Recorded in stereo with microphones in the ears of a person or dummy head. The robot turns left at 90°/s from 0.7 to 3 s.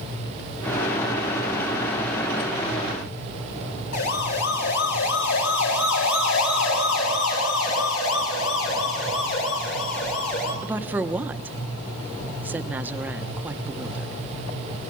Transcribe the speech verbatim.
But for what? Said Mazarin, quite bewildered.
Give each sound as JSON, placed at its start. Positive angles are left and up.
{"t": 3.9, "sound": "a siren", "side_deg": 55, "distance_m": 3.5}
{"t": 10.6, "sound": "a woman speaking", "side_deg": -10, "distance_m": 1.3}